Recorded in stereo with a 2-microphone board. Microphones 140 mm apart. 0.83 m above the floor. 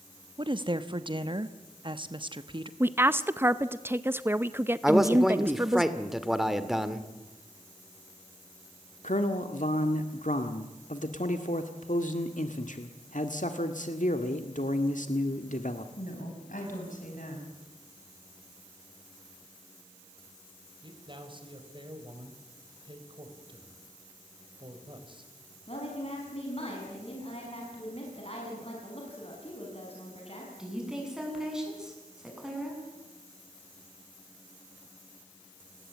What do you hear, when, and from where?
0.4 s a woman speaking: 35° right (ahead or behind), 1.1 m
2.8 s a woman speaking: 15° right (ahead or behind), 0.7 m
4.8 s a man speaking: centre (ahead or behind), 2.0 m
9.0 s a man speaking: 65° left (ahead or behind), 1.7 m
16.0 s a woman speaking: 70° left (ahead or behind), 6 m
20.8 s a man speaking: 35° right (ahead or behind), 4.5 m
25.7 s a woman speaking: 45° left (ahead or behind), 6 m
30.6 s a woman speaking: 5° right (ahead or behind), 8 m